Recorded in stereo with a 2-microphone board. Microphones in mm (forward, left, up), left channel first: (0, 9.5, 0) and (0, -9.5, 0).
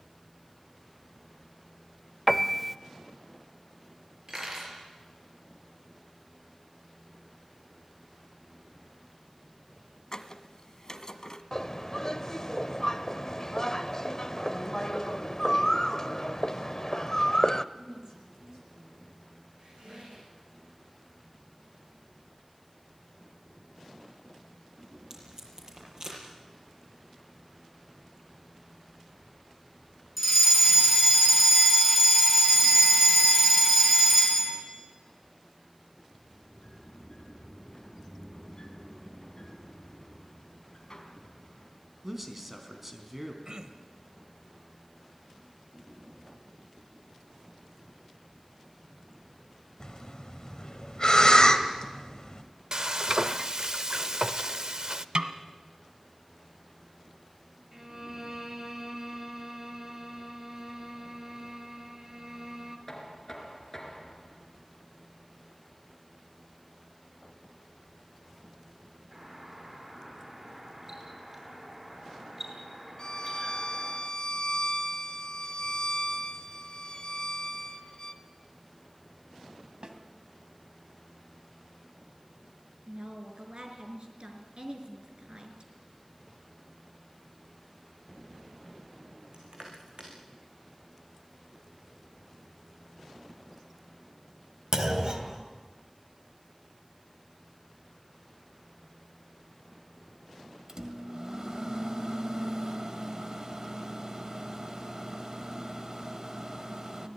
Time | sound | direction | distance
2.3 | a piano | 5° left (ahead or behind) | 0.5 m
4.3 | cutlery clinking | 35° right (ahead or behind) | 5 m
10.1 | a squeak | 40° left (ahead or behind) | 1.2 m
11.5 | a bird | 35° left (ahead or behind) | 0.6 m
17.8 | a woman speaking | 35° right (ahead or behind) | 9.5 m
19.5 | a squeak | 75° right (ahead or behind) | 10 m
25.1 | tape being pulled | 40° right (ahead or behind) | 7.5 m
30.2 | a fire alarm | 10° right (ahead or behind) | 6 m
36.1 | a sliding door | 35° left (ahead or behind) | 4 m
42.0 | a man speaking | 15° right (ahead or behind) | 4 m
43.5 | throat clearing | 50° right (ahead or behind) | 1.7 m
49.8 | breathing | 50° left (ahead or behind) | 1.8 m
52.7 | frying | 35° right (ahead or behind) | 0.6 m
55.1 | a snare drum | 70° right (ahead or behind) | 1.3 m
57.7 | a violin | 30° right (ahead or behind) | 2.5 m
62.9 | knocking | 20° left (ahead or behind) | 4 m
69.1 | a doorbell | 30° right (ahead or behind) | 8 m
73.0 | a violin | 50° left (ahead or behind) | 1.5 m
79.8 | a snare drum | 65° right (ahead or behind) | 2.5 m
82.9 | a woman speaking | 75° right (ahead or behind) | 4.5 m
89.3 | crushing | 65° right (ahead or behind) | 6 m
94.7 | a clunk | 45° right (ahead or behind) | 3 m
100.7 | a microwave | 35° right (ahead or behind) | 1.7 m